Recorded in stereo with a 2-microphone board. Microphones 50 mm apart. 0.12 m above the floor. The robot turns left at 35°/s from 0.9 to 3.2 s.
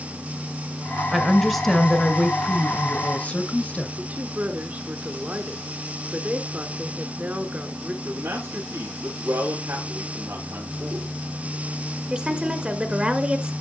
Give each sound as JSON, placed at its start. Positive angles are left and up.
{"t": 1.1, "sound": "a woman speaking", "azimuth_deg": -175, "distance_m": 1.5}
{"t": 4.0, "sound": "a woman speaking", "side_deg": -30, "distance_m": 1.5}
{"t": 8.0, "sound": "a man speaking", "side_deg": -60, "distance_m": 5.5}
{"t": 12.1, "sound": "a woman speaking", "side_deg": -20, "distance_m": 1.4}